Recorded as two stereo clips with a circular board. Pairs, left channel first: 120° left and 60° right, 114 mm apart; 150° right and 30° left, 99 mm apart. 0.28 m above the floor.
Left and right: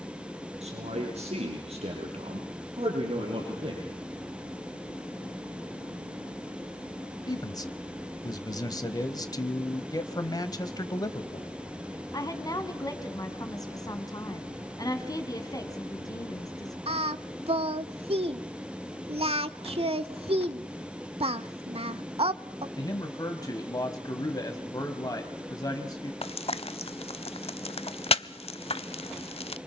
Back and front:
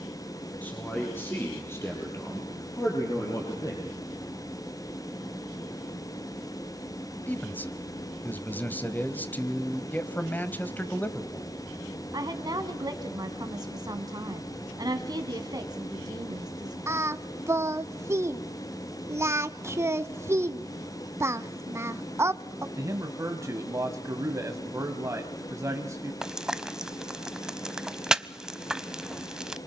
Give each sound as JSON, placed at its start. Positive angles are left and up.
{"t": 0.6, "sound": "a man speaking", "azimuth_deg": -75, "distance_m": 6.0}
{"t": 7.3, "sound": "a man speaking", "azimuth_deg": 150, "distance_m": 1.3}
{"t": 12.1, "sound": "a woman speaking", "azimuth_deg": 70, "distance_m": 2.5}
{"t": 16.9, "sound": "singing", "azimuth_deg": -30, "distance_m": 0.7}
{"t": 22.8, "sound": "a man speaking", "azimuth_deg": 80, "distance_m": 1.8}
{"t": 26.2, "sound": "frying", "azimuth_deg": 115, "distance_m": 0.5}